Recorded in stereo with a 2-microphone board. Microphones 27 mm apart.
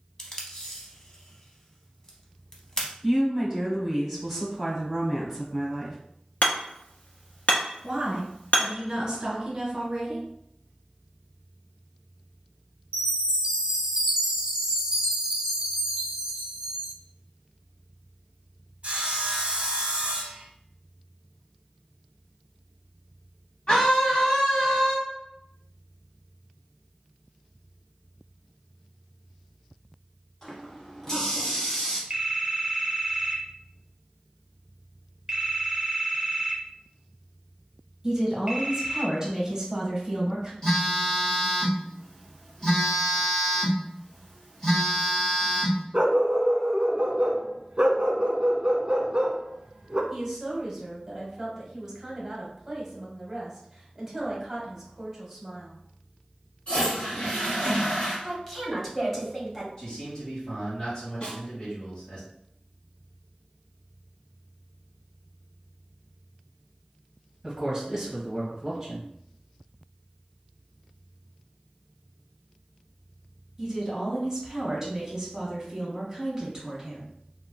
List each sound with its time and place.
0.2 s tape being pulled: 25° left (ahead or behind), 0.7 m
3.0 s a woman speaking: centre (ahead or behind), 1.3 m
6.4 s hammering: 70° left (ahead or behind), 1.1 m
7.8 s a woman speaking: 25° right (ahead or behind), 1.4 m
12.9 s a chime: 25° right (ahead or behind), 1.2 m
18.8 s sawing: 50° right (ahead or behind), 0.7 m
23.7 s a scream: 40° left (ahead or behind), 1.2 m
30.4 s a running tap: 20° left (ahead or behind), 1.3 m
32.1 s a phone ringing: 20° right (ahead or behind), 0.8 m
38.0 s a woman speaking: 20° right (ahead or behind), 1.1 m
40.6 s a phone buzzing: 20° left (ahead or behind), 1.7 m
45.9 s a dog barking: 40° right (ahead or behind), 0.6 m
50.1 s a woman speaking: 10° right (ahead or behind), 1.1 m
56.7 s a toilet flushing: 45° left (ahead or behind), 1.9 m
58.2 s a woman speaking: 15° left (ahead or behind), 1.2 m
59.8 s a man speaking: 30° left (ahead or behind), 1.7 m
61.2 s a snare drum: 55° left (ahead or behind), 1.0 m
67.4 s a man speaking: 15° right (ahead or behind), 1.3 m
73.6 s a woman speaking: 10° right (ahead or behind), 1.8 m